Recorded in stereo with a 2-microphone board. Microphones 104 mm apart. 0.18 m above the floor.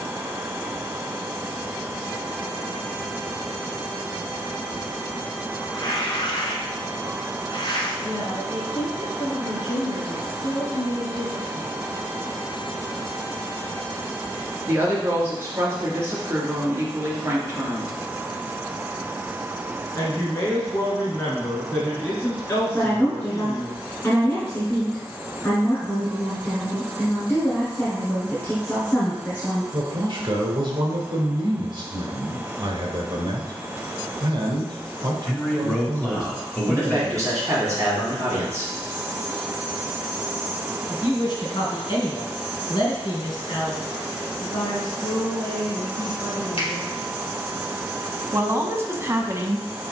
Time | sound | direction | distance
5.6 | tearing paper | 50° left (ahead or behind) | 1.4 m
8.0 | a woman speaking | 55° left (ahead or behind) | 2 m
14.7 | a woman speaking | 25° right (ahead or behind) | 2.5 m
20.0 | a woman speaking | 30° left (ahead or behind) | 1.7 m
22.7 | a woman speaking | 25° left (ahead or behind) | 2 m
29.7 | a man speaking | 45° right (ahead or behind) | 2 m
35.3 | a man speaking | 10° left (ahead or behind) | 1.9 m
36.7 | a man speaking | 30° right (ahead or behind) | 3 m
40.9 | a woman speaking | 50° left (ahead or behind) | 2.5 m
44.4 | a woman speaking | 40° left (ahead or behind) | 3 m
46.6 | a finger snap | 65° left (ahead or behind) | 3.5 m
48.3 | a woman speaking | 25° right (ahead or behind) | 1.1 m